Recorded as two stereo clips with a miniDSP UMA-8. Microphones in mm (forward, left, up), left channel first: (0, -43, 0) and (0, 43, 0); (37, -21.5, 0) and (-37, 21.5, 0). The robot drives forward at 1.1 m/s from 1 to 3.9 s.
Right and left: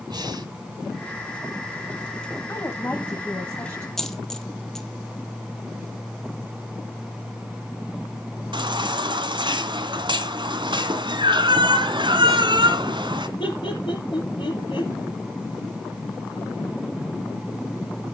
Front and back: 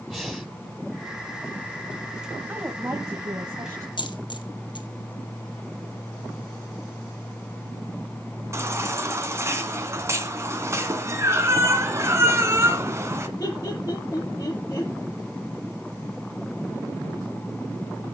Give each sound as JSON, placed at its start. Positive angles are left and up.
{"t": 0.1, "sound": "breathing", "azimuth_deg": 55, "distance_m": 3.0}
{"t": 2.5, "sound": "a woman speaking", "azimuth_deg": -140, "distance_m": 1.4}
{"t": 4.0, "sound": "a dropped coin", "azimuth_deg": -5, "distance_m": 1.6}
{"t": 8.5, "sound": "a baby crying", "azimuth_deg": 95, "distance_m": 2.0}
{"t": 13.4, "sound": "laughter", "azimuth_deg": -70, "distance_m": 6.5}